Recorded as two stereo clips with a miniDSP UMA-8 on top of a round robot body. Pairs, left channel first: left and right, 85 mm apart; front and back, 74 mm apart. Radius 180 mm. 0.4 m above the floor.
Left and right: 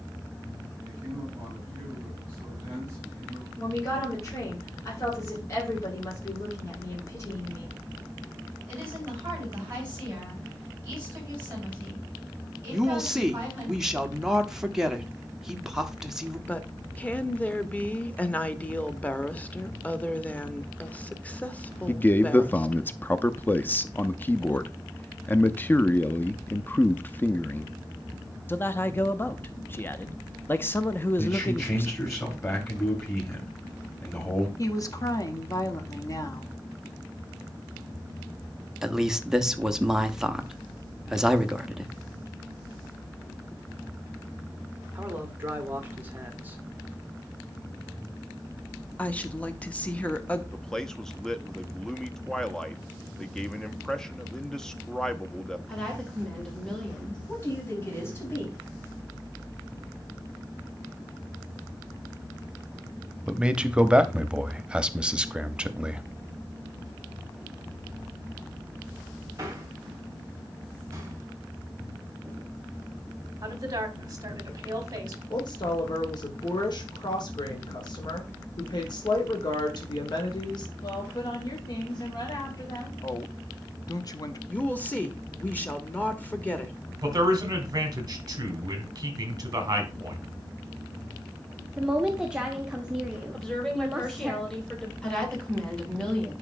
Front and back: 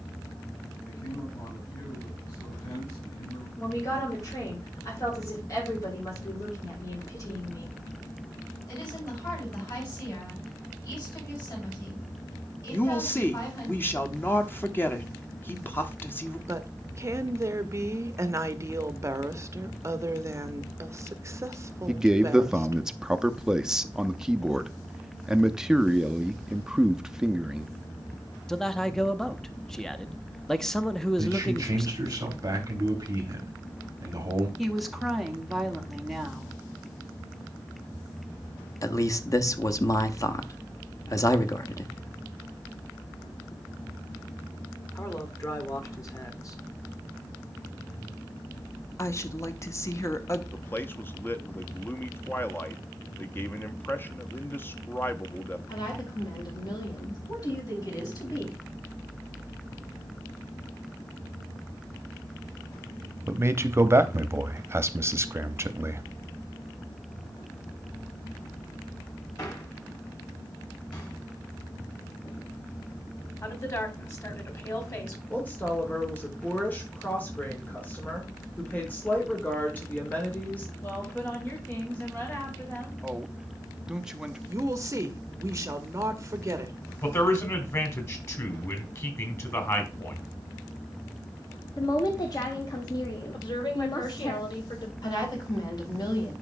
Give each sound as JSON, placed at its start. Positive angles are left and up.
{"t": 0.8, "sound": "a man speaking", "azimuth_deg": -30, "distance_m": 7.5}
{"t": 3.6, "sound": "a woman speaking", "azimuth_deg": 40, "distance_m": 3.0}
{"t": 8.7, "sound": "a woman speaking", "azimuth_deg": -30, "distance_m": 7.5}
{"t": 12.7, "sound": "a woman speaking", "azimuth_deg": -10, "distance_m": 1.4}
{"t": 16.5, "sound": "a woman speaking", "azimuth_deg": 155, "distance_m": 1.1}
{"t": 21.9, "sound": "a man speaking", "azimuth_deg": 110, "distance_m": 0.8}
{"t": 28.5, "sound": "a man speaking", "azimuth_deg": 80, "distance_m": 0.9}
{"t": 31.2, "sound": "a man speaking", "azimuth_deg": 145, "distance_m": 2.5}
{"t": 34.6, "sound": "a woman speaking", "azimuth_deg": 90, "distance_m": 1.5}
{"t": 38.8, "sound": "a man speaking", "azimuth_deg": -10, "distance_m": 1.1}
{"t": 45.0, "sound": "a man speaking", "azimuth_deg": -30, "distance_m": 1.9}
{"t": 49.0, "sound": "a woman speaking", "azimuth_deg": 25, "distance_m": 1.1}
{"t": 50.5, "sound": "a man speaking", "azimuth_deg": 15, "distance_m": 1.0}
{"t": 55.7, "sound": "a woman speaking", "azimuth_deg": 10, "distance_m": 2.0}
{"t": 57.3, "sound": "a woman speaking", "azimuth_deg": 30, "distance_m": 4.0}
{"t": 63.3, "sound": "a man speaking", "azimuth_deg": -160, "distance_m": 1.0}
{"t": 69.4, "sound": "a man speaking", "azimuth_deg": -35, "distance_m": 3.0}
{"t": 73.4, "sound": "a woman speaking", "azimuth_deg": -45, "distance_m": 2.5}
{"t": 75.3, "sound": "a woman speaking", "azimuth_deg": 65, "distance_m": 1.6}
{"t": 80.8, "sound": "a woman speaking", "azimuth_deg": 65, "distance_m": 3.0}
{"t": 83.0, "sound": "a man speaking", "azimuth_deg": 100, "distance_m": 1.2}
{"t": 84.5, "sound": "a woman speaking", "azimuth_deg": 150, "distance_m": 1.2}
{"t": 87.0, "sound": "a man speaking", "azimuth_deg": -45, "distance_m": 2.5}
{"t": 91.8, "sound": "a woman speaking", "azimuth_deg": -10, "distance_m": 1.3}
{"t": 93.3, "sound": "a woman speaking", "azimuth_deg": 5, "distance_m": 3.0}
{"t": 95.0, "sound": "a woman speaking", "azimuth_deg": 10, "distance_m": 3.0}